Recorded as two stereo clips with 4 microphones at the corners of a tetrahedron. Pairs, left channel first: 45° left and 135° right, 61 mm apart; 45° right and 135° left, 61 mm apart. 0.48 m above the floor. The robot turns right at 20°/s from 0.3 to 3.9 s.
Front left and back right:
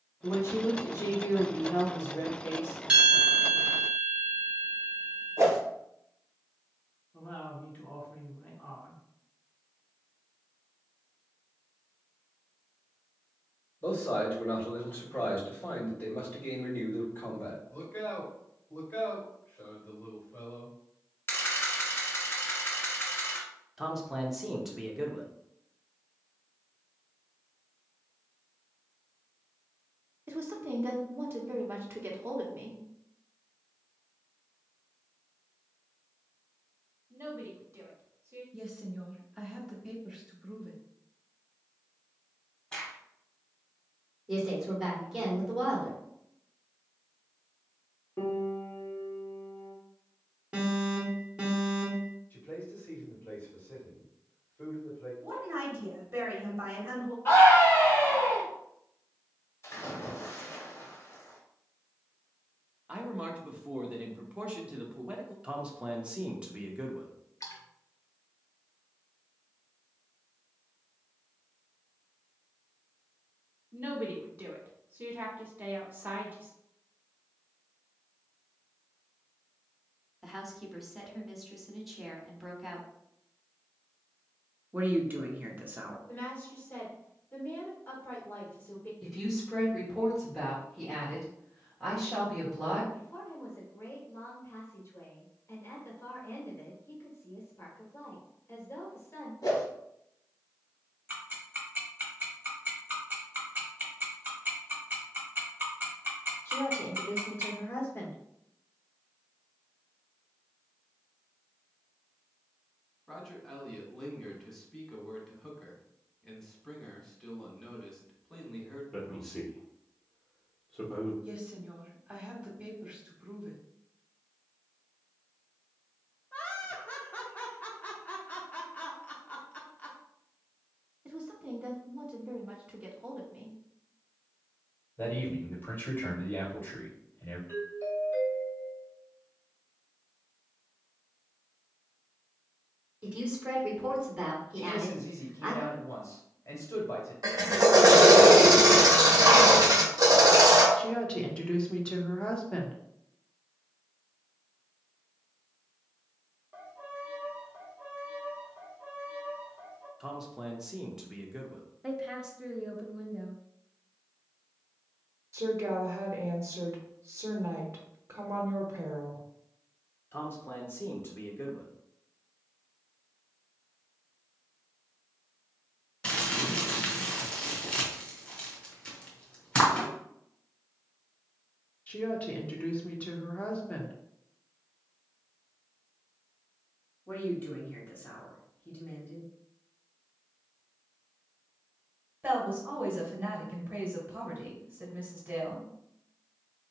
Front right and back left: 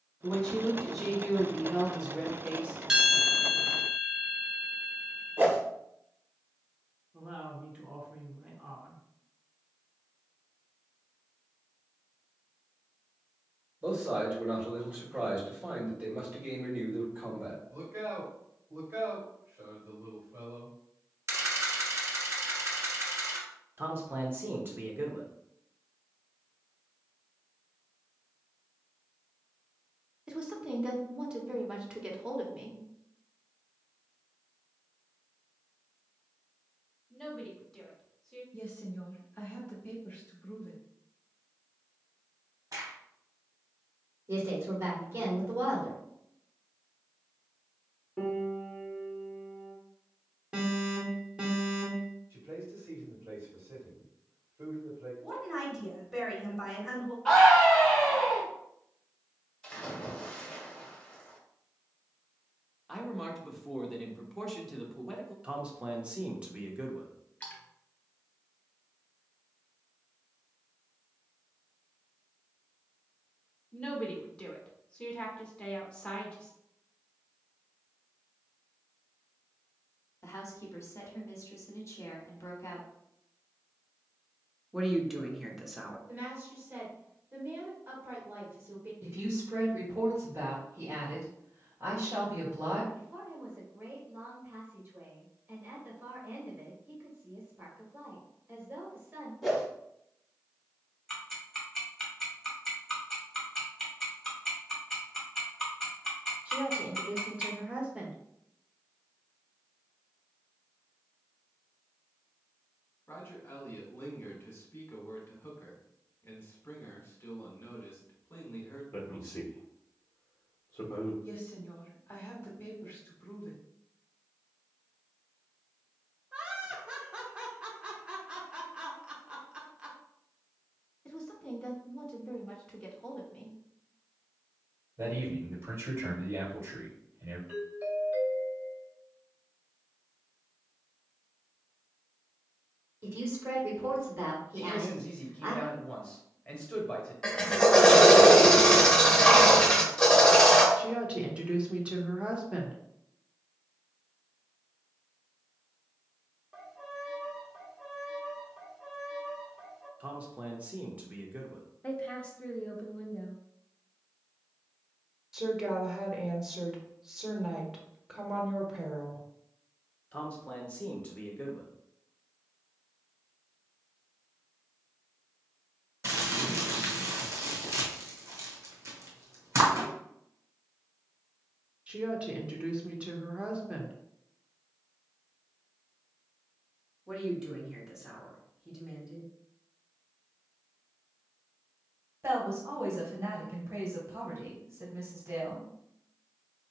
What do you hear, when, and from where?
0.2 s a woman speaking: 30° left, 1.3 m; by 2.8 s 80° left, 1.3 m
2.9 s a bell: 170° right, 1.4 m; by 5.4 s 150° right, 1.4 m
5.4 s a whoosh: 170° right, 1.0 m
7.1 s a woman speaking: 85° left, 1.3 m
13.8 s a man speaking: 80° left, 1.8 m
17.7 s a man speaking: 95° left, 2.0 m
21.3 s a camera shutter: 95° left, 1.4 m
23.8 s a man speaking: 145° left, 0.8 m
30.3 s a woman speaking: 160° right, 0.9 m
37.1 s a woman speaking: 125° right, 1.2 m
38.5 s a woman speaking: 70° right, 0.8 m
42.7 s a crack: 120° left, 1.4 m
44.3 s a woman speaking: 150° left, 1.8 m
48.2 s a piano: 35° left, 1.0 m
50.5 s an alarm: straight behind, 1.5 m
52.3 s a man speaking: 95° left, 2 m
55.2 s a woman speaking: 150° right, 1.3 m
57.2 s a scream: 35° left, 1.8 m
59.6 s a splash: 25° left, 1.7 m
62.9 s a man speaking: 130° right, 0.7 m
65.4 s a man speaking: 175° left, 0.7 m
67.4 s a splash: 20° left, 1.0 m
73.7 s a woman speaking: 105° right, 1.1 m
80.2 s a woman speaking: 50° right, 1.1 m
84.7 s a woman speaking: 145° right, 0.7 m
86.1 s a woman speaking: 95° left, 2.0 m
89.0 s a woman speaking: 130° left, 1.3 m
92.9 s a woman speaking: 85° left, 1.7 m
99.4 s a whoosh: 45° left, 1.3 m
101.1 s ticking: 125° right, 1.5 m
106.5 s a woman speaking: 75° left, 1.1 m
113.1 s a man speaking: 35° right, 1.3 m
118.9 s a man speaking: 40° right, 1.0 m
121.2 s a woman speaking: 70° right, 1.3 m
126.3 s laughter: 80° left, 0.8 m
131.1 s a woman speaking: 100° right, 0.7 m
135.0 s a man speaking: 95° left, 2.0 m
137.5 s a doorbell: 80° left, 2.0 m
143.0 s a woman speaking: 165° left, 1.5 m
144.6 s a man speaking: 25° left, 1.6 m
147.2 s a drill: 120° right, 0.7 m
150.8 s a woman speaking: 100° left, 0.8 m
156.5 s a violin: 155° right, 0.8 m
160.0 s a man speaking: 150° left, 0.8 m
161.8 s a woman speaking: 70° right, 0.7 m
165.3 s a woman speaking: 145° right, 1.0 m
170.1 s a man speaking: 15° left, 1.1 m
176.0 s crumpling: 115° left, 1.1 m
181.9 s a woman speaking: 85° left, 0.8 m
187.1 s a woman speaking: 60° left, 1.5 m
192.2 s a woman speaking: 170° left, 1.7 m